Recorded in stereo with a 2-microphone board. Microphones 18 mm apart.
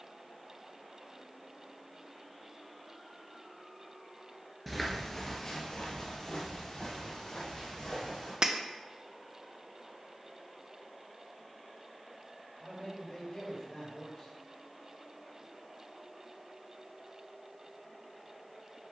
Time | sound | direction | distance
4.7 | footsteps | 10° left (ahead or behind) | 1.3 m
8.4 | breaking glass | 30° right (ahead or behind) | 0.5 m
12.6 | a man speaking | 45° left (ahead or behind) | 1.9 m